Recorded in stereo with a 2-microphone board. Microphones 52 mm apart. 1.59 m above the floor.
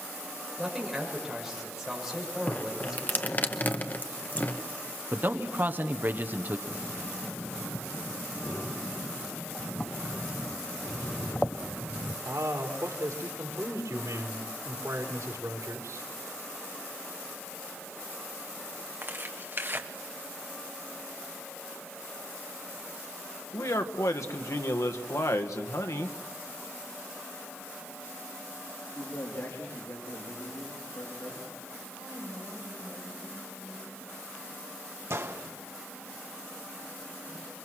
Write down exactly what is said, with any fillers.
Nothing advertises itself so horribly as it seems. But don't you cross any bridges until... Ah, what has decomposed you, ma'am? Inquired Missus Rogers. We are quite as congenial as flies and honey.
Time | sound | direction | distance
0.6 | a man speaking | 5° right (ahead or behind) | 7 m
2.5 | dripping | 35° left (ahead or behind) | 1.0 m
5.1 | a man speaking | 40° right (ahead or behind) | 1.0 m
6.7 | breathing | 20° left (ahead or behind) | 0.7 m
12.2 | a man speaking | 80° right | 4 m
19.0 | tearing paper | 45° right (ahead or behind) | 1.5 m
23.5 | a man speaking | 75° left (ahead or behind) | 1.8 m
28.9 | a man speaking | 80° left | 4 m
32.0 | a woman speaking | 75° left (ahead or behind) | 6.5 m
35.1 | a gunshot | 60° right (ahead or behind) | 1.7 m